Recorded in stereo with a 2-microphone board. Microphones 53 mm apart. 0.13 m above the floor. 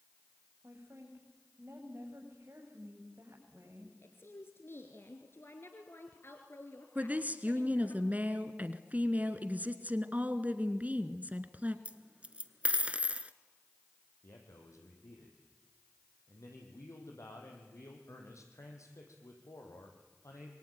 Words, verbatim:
Why, Frank, Ned never cared for me that way. It seems to me, Anne, that you are never going to outgrow your... For this union of the male and female exists in all living beings and plants. The echo is repeated, and then he wheeled about and wheeled Ernest, transfixed with horror, unable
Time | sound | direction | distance
0.6 | a woman speaking | 55° right (ahead or behind) | 8 m
4.0 | a woman speaking | 50° left (ahead or behind) | 1.8 m
7.0 | a woman speaking | 30° right (ahead or behind) | 1.3 m
11.8 | a dropped coin | 25° right (ahead or behind) | 0.8 m
14.2 | a man speaking | 75° left (ahead or behind) | 5 m